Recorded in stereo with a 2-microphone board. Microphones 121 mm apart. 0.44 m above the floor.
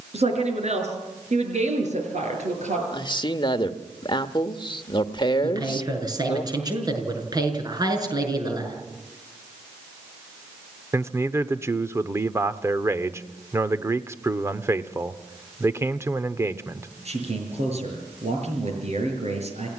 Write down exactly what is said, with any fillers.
Just like anyone else, he would gaily set fire to a cart. I see neither apples nor pears. He paid her the same attention that he would have paid to the highest lady in the land. Since neither the Jews would leave off their rage, nor the Greeks prove unfaithful, they came to an engagement. She came closer, walking with the airy grace I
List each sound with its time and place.
0.1 s a woman speaking: 60° right (ahead or behind), 5.5 m; by 2.8 s 75° right (ahead or behind), 8 m
2.9 s a man speaking: 40° left (ahead or behind), 1.2 m
5.4 s a man speaking: 35° right (ahead or behind), 5.5 m
10.9 s a man speaking: 25° right (ahead or behind), 0.9 m
17.1 s a man speaking: 60° right (ahead or behind), 7 m